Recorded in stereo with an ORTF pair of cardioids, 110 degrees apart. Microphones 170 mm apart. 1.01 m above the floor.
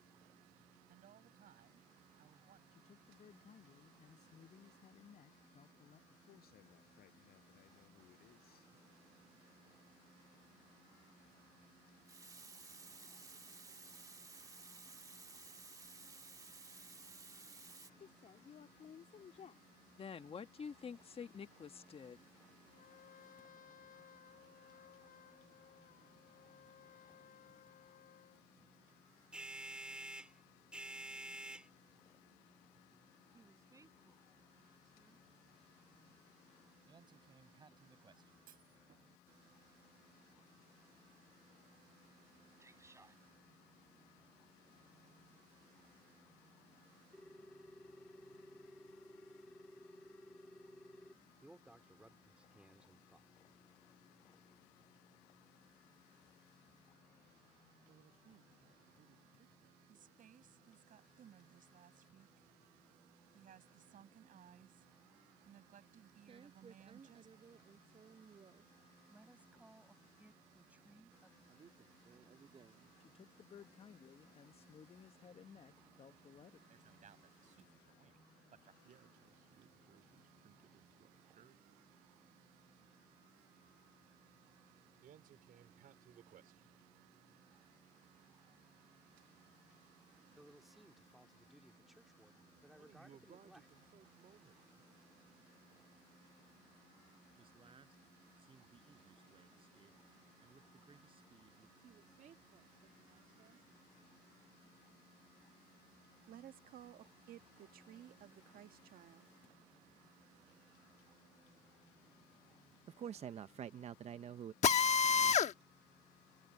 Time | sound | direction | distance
0.9 | a man speaking | 60° right | ?
2.7 | a man speaking | 45° left | ?
6.1 | a man speaking | 65° left | ?
12.1 | a running tap | 20° right | ?
18.0 | a woman speaking | 45° left | ?
20.0 | a woman speaking | 35° left | ?
22.6 | a trumpet | 55° left | ?
29.3 | an alarm | 5° right | ?
33.3 | a woman speaking | 20° right | ?
36.9 | a man speaking | 25° right | ?
38.5 | a clunk | 60° right | ?
42.6 | a man speaking | 15° right | ?
47.1 | a ringtone | 5° left | ?
51.4 | a man speaking | 10° right | ?
57.9 | a man speaking | 60° right | ?
59.9 | a woman speaking | 55° right | ?
66.3 | a woman speaking | 35° right | ?
69.1 | a woman speaking | 10° right | ?
71.5 | a man speaking | 35° right | ?
73.0 | a man speaking | 35° left | ?
76.7 | a man speaking | 45° right | ?
78.8 | a man speaking | 50° right | ?
85.0 | a man speaking | 60° right | ?
90.4 | a man speaking | straight ahead | ?
92.8 | a man speaking | 45° right | ?
97.4 | a man speaking | 30° right | ?
101.8 | a woman speaking | 50° right | ?
106.3 | a woman speaking | 60° right | ?
112.9 | a man speaking | 45° right | ?
114.6 | a drill | 45° left | ?